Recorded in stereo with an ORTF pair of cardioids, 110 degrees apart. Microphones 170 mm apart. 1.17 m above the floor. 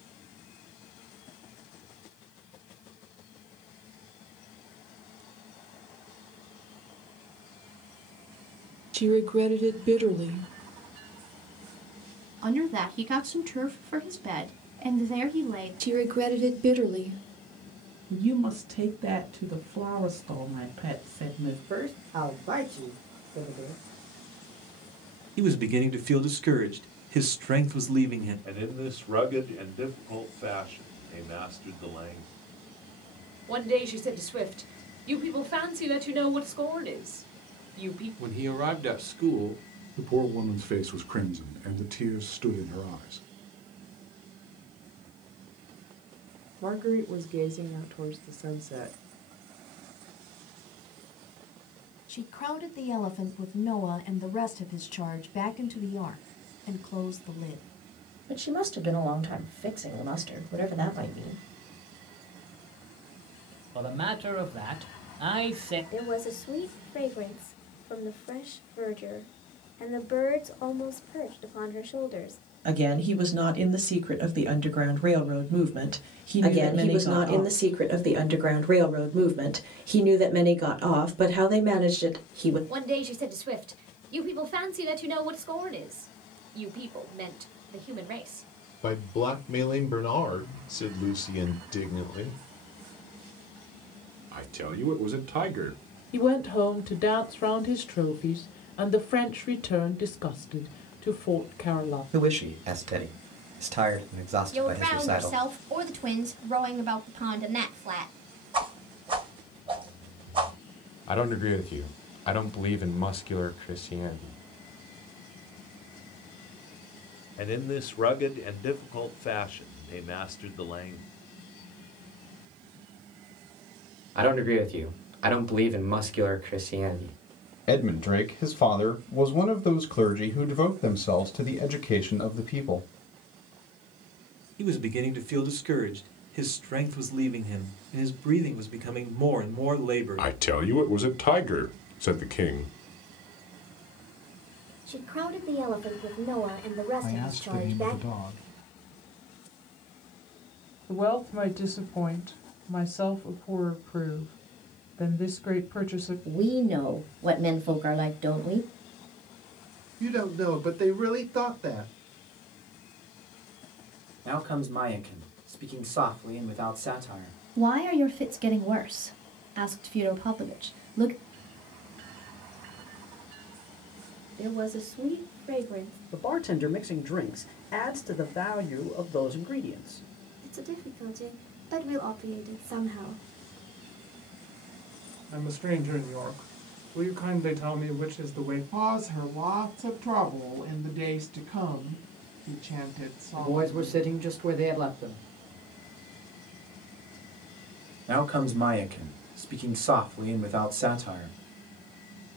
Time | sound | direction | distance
8.9 | a woman speaking | 40° right | 0.5 m
12.4 | a woman speaking | 50° right | 1.0 m
15.8 | a woman speaking | 55° right | 0.6 m
18.1 | a woman speaking | 45° right | 0.9 m
21.7 | a man speaking | 60° right | 0.8 m
25.4 | a man speaking | 70° right | 0.5 m
28.4 | a man speaking | 65° right | 1.1 m
33.5 | a woman speaking | 65° right | 1.1 m
38.2 | a man speaking | 70° right | 0.7 m
40.0 | a man speaking | 60° right | 0.7 m
46.6 | a woman speaking | 60° right | 0.7 m
52.1 | a woman speaking | 50° left | 0.7 m
58.3 | a woman speaking | 65° right | 1.2 m
63.8 | a man speaking | 35° right | 0.7 m
65.9 | a woman speaking | 55° left | 0.6 m
72.7 | a woman speaking | 50° right | 0.9 m
76.4 | a woman speaking | 65° right | 0.9 m
82.7 | a woman speaking | 60° right | 0.9 m
88.8 | a man speaking | 45° left | 0.5 m
94.3 | a man speaking | 60° right | 0.6 m
96.1 | a woman speaking | 60° left | 0.5 m
102.1 | a man speaking | 45° right | 0.8 m
104.5 | a woman speaking | 45° right | 0.9 m
108.5 | a whoosh | 30° right | 0.6 m
111.1 | a man speaking | 35° left | 0.6 m
117.4 | a man speaking | 55° left | 0.5 m
124.2 | a man speaking | 65° right | 1.0 m
127.7 | a man speaking | 50° left | 0.6 m
134.6 | a man speaking | 65° right | 0.8 m
140.2 | a man speaking | 60° left | 0.5 m
144.9 | a woman speaking | 35° right | 0.6 m
147.0 | a man speaking | 45° left | 0.7 m
150.9 | a woman speaking | 15° left | 0.6 m
156.2 | a woman speaking | 55° right | 1.0 m
160.0 | a man speaking | 65° right | 0.9 m
164.2 | a man speaking | 65° right | 1.1 m
167.6 | a woman speaking | 50° right | 0.9 m
174.4 | a woman speaking | 60° right | 0.9 m
176.1 | a man speaking | 40° left | 0.5 m
180.4 | a woman speaking | 70° right | 0.8 m
185.3 | a woman speaking | 65° right | 0.9 m
188.7 | a woman speaking | 45° right | 0.9 m
193.4 | a man speaking | 65° right | 0.8 m
198.1 | a man speaking | 60° right | 1.1 m